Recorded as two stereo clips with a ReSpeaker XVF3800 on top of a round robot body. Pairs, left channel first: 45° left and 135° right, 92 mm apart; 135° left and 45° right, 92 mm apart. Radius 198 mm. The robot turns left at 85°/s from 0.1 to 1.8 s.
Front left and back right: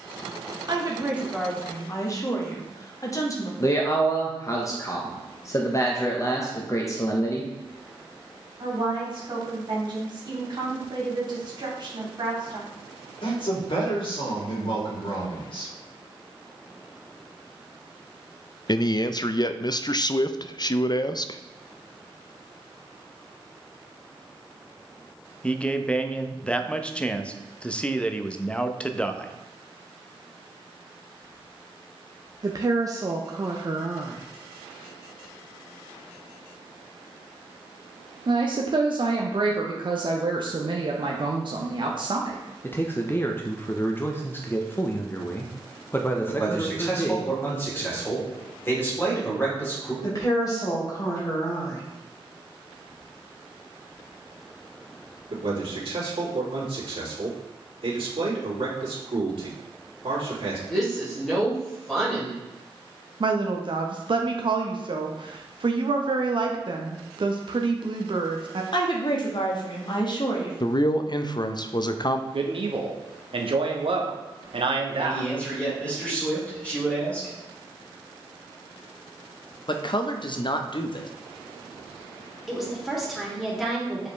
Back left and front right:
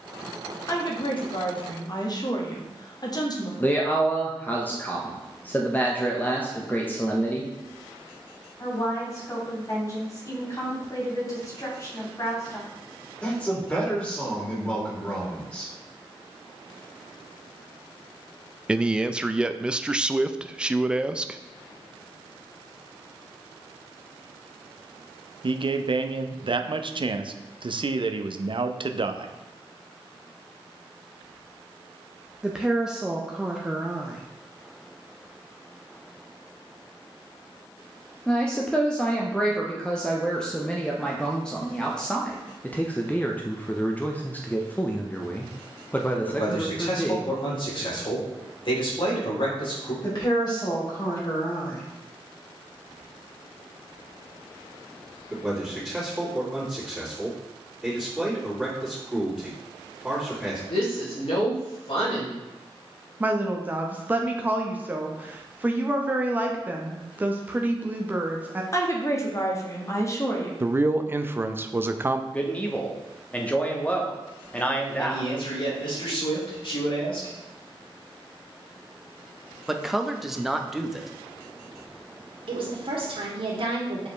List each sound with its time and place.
0.7 s a woman speaking: 170° right, 1.6 m; by 3.5 s 95° left, 1.6 m
3.6 s a man speaking: 75° left, 1.2 m
8.6 s a woman speaking: 170° right, 3 m
13.2 s a man speaking: 60° left, 2.5 m
18.7 s a man speaking: 30° left, 0.6 m
25.4 s a man speaking: 35° right, 0.7 m
32.4 s a woman speaking: 125° right, 1.0 m
38.3 s a woman speaking: 145° right, 1.0 m
42.6 s a man speaking: 80° left, 1.0 m
46.3 s a man speaking: 110° left, 3 m
50.0 s a woman speaking: 95° left, 3 m
55.3 s a man speaking: 130° right, 3 m
60.7 s a woman speaking: 130° left, 3.5 m
63.2 s a woman speaking: 115° right, 1.0 m
68.7 s a woman speaking: 80° left, 1.5 m
70.6 s a man speaking: 15° left, 0.7 m
72.3 s a man speaking: 150° right, 1.4 m
75.0 s a man speaking: 120° left, 3.5 m
79.7 s a man speaking: 40° left, 0.9 m
82.5 s a woman speaking: 45° right, 2.5 m